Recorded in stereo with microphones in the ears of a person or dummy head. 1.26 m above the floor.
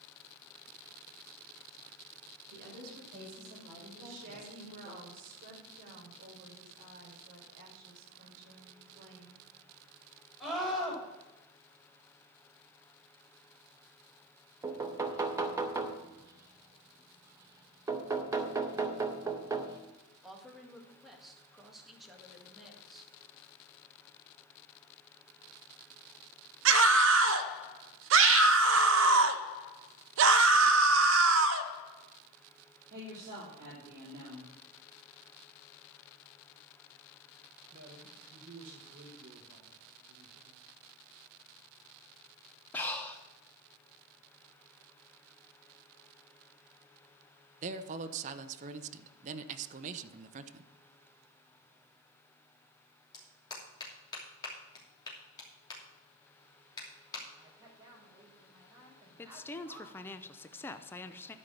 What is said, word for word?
The others were faces of light and flashes. Shaggy brows swept down over his eyes like ashes quenching flame. Oh! Offer and request crossed each other in the mix. Pay yourself, added the unknown. There followed silence for an instant, then an exclamation from the Frenchman. It stands for financial success, I understand.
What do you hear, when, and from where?
2.5 s a woman speaking: 60° right (ahead or behind), 6.5 m; by 4.9 s 30° right (ahead or behind), 5 m
3.9 s a woman speaking: 50° right (ahead or behind), 6 m
10.4 s a scream: 5° right (ahead or behind), 4.5 m
14.6 s knocking: 10° right (ahead or behind), 0.7 m
20.2 s a woman speaking: 5° right (ahead or behind), 2 m
26.6 s a scream: 80° right, 1.1 m
32.9 s a woman speaking: 50° right (ahead or behind), 3.5 m
37.7 s a man speaking: 50° right (ahead or behind), 1.3 m
42.7 s breathing: 15° left (ahead or behind), 1.1 m
47.6 s a man speaking: 45° right (ahead or behind), 0.7 m
53.1 s a clap: 20° left (ahead or behind), 2.5 m
57.4 s a woman speaking: 25° right (ahead or behind), 5.5 m
59.2 s a woman speaking: 10° left (ahead or behind), 0.6 m